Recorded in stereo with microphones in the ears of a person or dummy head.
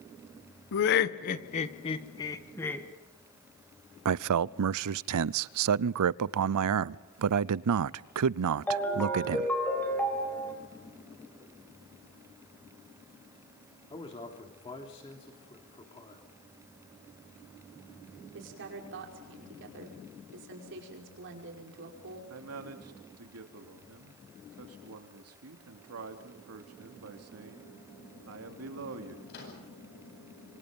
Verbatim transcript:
I felt Mercer's tense, sudden grip upon my arm, but I did not, could not, look at him. I was offered five cents a foot per pile. His scattered thoughts came together. His sensations blended into a full... I managed to get below him, touched one of his feet, and tried to encourage him by saying, I am below you.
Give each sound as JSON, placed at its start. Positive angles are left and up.
{"t": 0.7, "sound": "laughter", "side_deg": 65, "distance_m": 1.3}
{"t": 4.0, "sound": "a man speaking", "side_deg": -80, "distance_m": 0.6}
{"t": 8.7, "sound": "a ringtone", "side_deg": 10, "distance_m": 4.5}
{"t": 13.9, "sound": "a man speaking", "side_deg": 25, "distance_m": 3.5}
{"t": 18.3, "sound": "a woman speaking", "side_deg": -65, "distance_m": 5.5}
{"t": 22.3, "sound": "a man speaking", "side_deg": -80, "distance_m": 3.0}
{"t": 29.3, "sound": "a microwave", "side_deg": 55, "distance_m": 9.0}